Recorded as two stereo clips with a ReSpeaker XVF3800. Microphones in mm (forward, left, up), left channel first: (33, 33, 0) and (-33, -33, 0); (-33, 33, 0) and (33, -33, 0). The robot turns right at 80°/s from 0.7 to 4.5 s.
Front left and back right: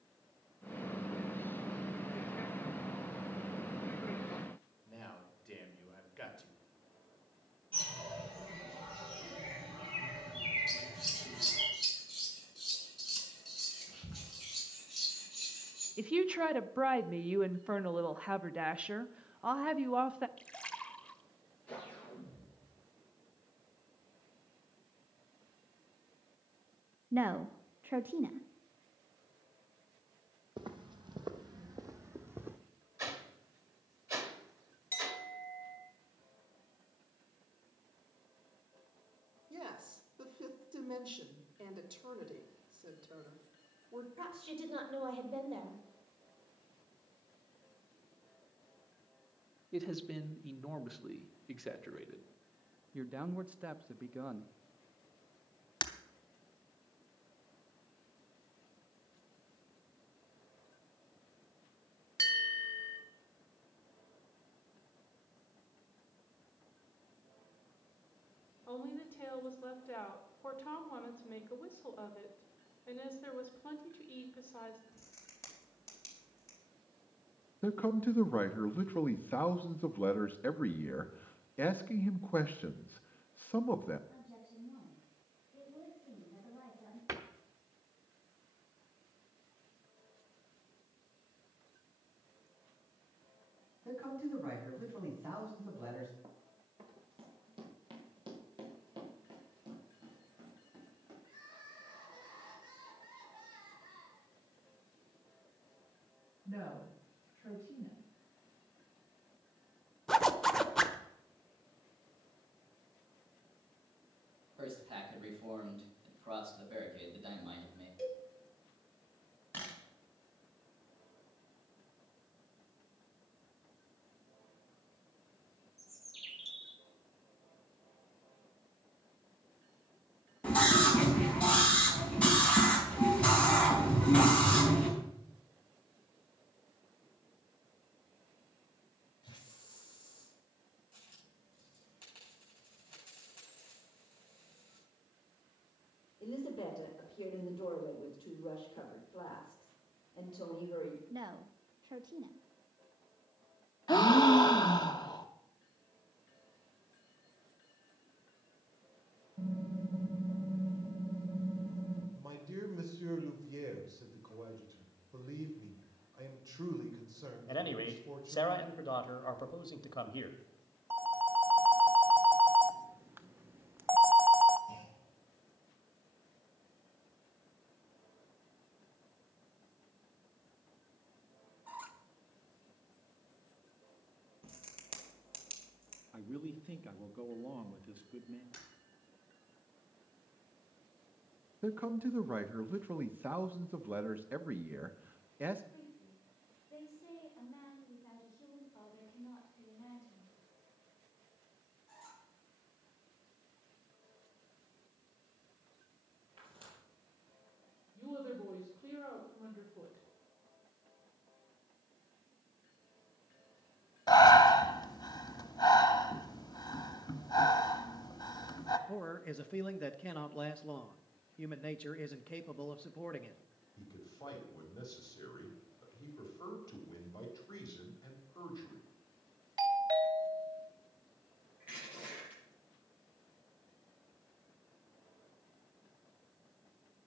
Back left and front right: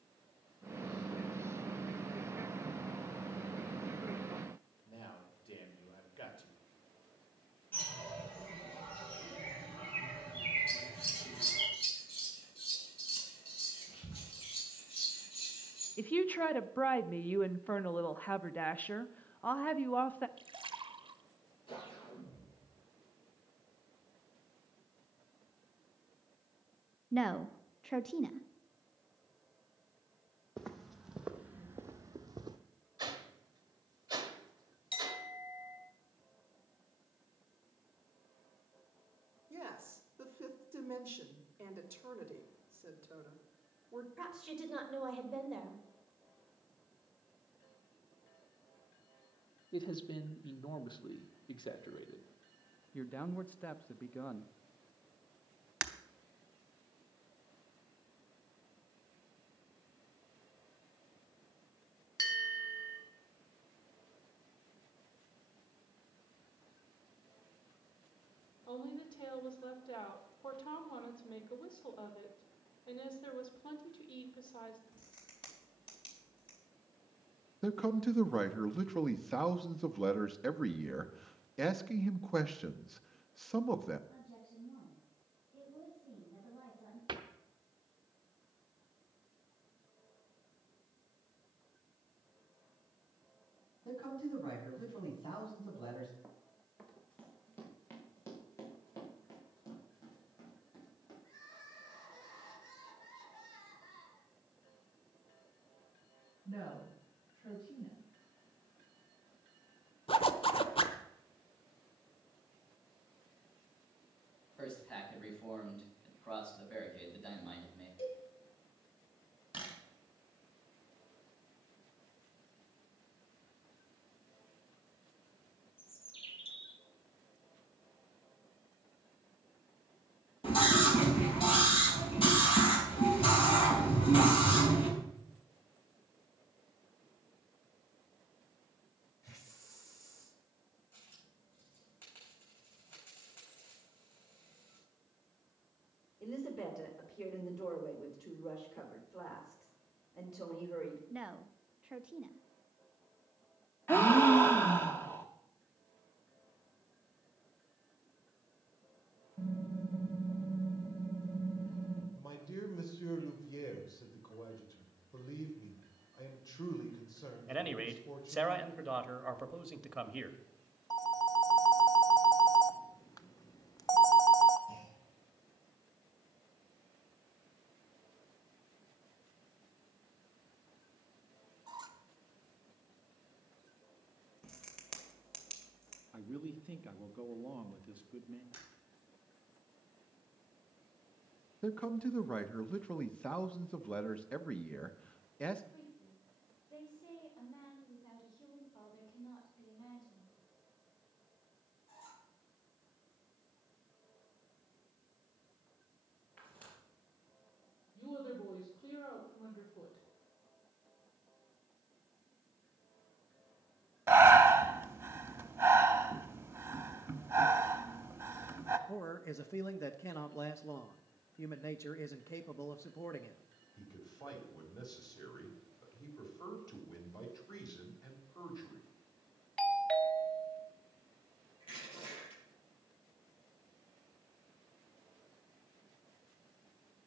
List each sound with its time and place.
4.8 s a man speaking: 130° left, 2.5 m
7.7 s a bird: 155° right, 9.5 m
10.7 s scissors: 135° left, 4.5 m
16.0 s a woman speaking: 170° left, 0.5 m
20.4 s a splash: 35° right, 0.8 m
21.7 s a whoosh: 120° left, 3 m
27.1 s a woman speaking: 145° right, 0.5 m
30.6 s footsteps: 145° right, 1.2 m; by 32.6 s 70° right, 1.1 m
33.0 s a whoosh: 80° right, 1.6 m
34.9 s a clink: 115° left, 3.5 m
39.5 s a woman speaking: 105° right, 2 m
44.2 s a woman speaking: 130° right, 3 m
49.7 s a man speaking: 135° left, 1.0 m
52.9 s a man speaking: 175° left, 0.5 m
55.8 s breaking glass: 35° left, 0.8 m
62.2 s a bell: 100° left, 1.7 m
68.7 s a woman speaking: 110° left, 2.0 m
74.9 s a crack: 105° left, 5 m
77.6 s a man speaking: 50° left, 0.7 m
84.1 s a woman speaking: 135° left, 7 m
87.1 s a cupboard door: 80° right, 1.1 m
93.8 s a man speaking: 160° left, 6.5 m
96.2 s running footsteps: 125° right, 3 m; by 101.1 s straight behind, 9 m
101.2 s crying: 170° right, 5.5 m
106.5 s a woman speaking: 165° left, 8 m
110.1 s a zipper: 130° left, 0.8 m
114.6 s a man speaking: 145° right, 4.5 m
118.0 s a cowbell: 135° left, 5 m
119.5 s a camera shutter: 115° left, 3.5 m
125.8 s a bird: 135° left, 1.6 m
130.4 s a scream: 120° left, 5.5 m
139.2 s a hiss: 85° left, 3.5 m
140.9 s a dropped coin: 160° right, 10 m
146.2 s a woman speaking: 85° left, 3 m
151.1 s a woman speaking: 120° right, 1.0 m
153.9 s a gasp: 75° left, 1.3 m
159.4 s typing on a keyboard: 150° right, 4.5 m
162.2 s a man speaking: straight behind, 2.5 m
167.5 s a man speaking: 35° left, 1.2 m
170.9 s a phone ringing: 165° left, 0.6 m
174.7 s a clunk: 175° right, 6 m
181.7 s a squeak: 65° right, 0.9 m
184.4 s a crack: 140° right, 2 m
186.1 s a man speaking: 85° right, 1.1 m
188.5 s breaking glass: 125° left, 6 m
191.6 s a man speaking: 170° right, 0.7 m
195.7 s a woman speaking: 100° left, 3 m
201.9 s a squeak: 140° left, 6.5 m
206.4 s tearing paper: 150° right, 3.5 m
207.9 s a woman speaking: 165° left, 3 m
214.1 s breathing: 15° left, 1.0 m
218.9 s a man speaking: 110° left, 0.7 m
223.8 s a man speaking: 95° left, 3.5 m
229.6 s a doorbell: 150° right, 1.5 m
231.6 s crushing: 150° left, 8 m